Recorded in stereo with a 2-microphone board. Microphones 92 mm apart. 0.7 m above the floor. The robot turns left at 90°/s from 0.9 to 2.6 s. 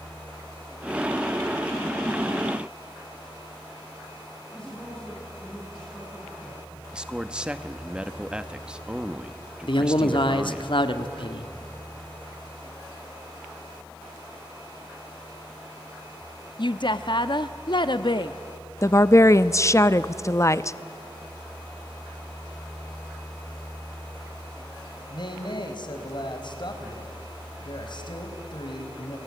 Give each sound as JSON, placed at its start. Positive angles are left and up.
{"t": 4.5, "sound": "a man speaking", "side_deg": 10, "distance_m": 7.0}
{"t": 6.9, "sound": "a man speaking", "side_deg": -10, "distance_m": 1.1}
{"t": 9.7, "sound": "a man speaking", "side_deg": 60, "distance_m": 1.5}
{"t": 16.6, "sound": "a woman speaking", "side_deg": 55, "distance_m": 0.8}
{"t": 18.8, "sound": "a woman speaking", "side_deg": 35, "distance_m": 0.6}
{"t": 25.1, "sound": "a man speaking", "side_deg": 55, "distance_m": 3.5}